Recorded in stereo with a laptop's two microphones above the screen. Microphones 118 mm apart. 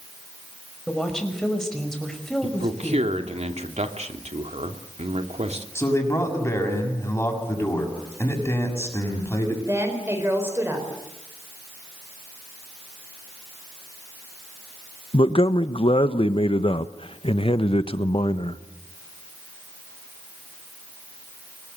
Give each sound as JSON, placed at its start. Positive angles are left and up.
{"t": 0.9, "sound": "a woman speaking", "side_deg": 5, "distance_m": 5.0}
{"t": 2.4, "sound": "a man speaking", "side_deg": -70, "distance_m": 2.5}
{"t": 5.8, "sound": "a man speaking", "side_deg": 20, "distance_m": 7.0}
{"t": 9.7, "sound": "a woman speaking", "side_deg": -20, "distance_m": 4.5}
{"t": 15.1, "sound": "a man speaking", "side_deg": 50, "distance_m": 0.9}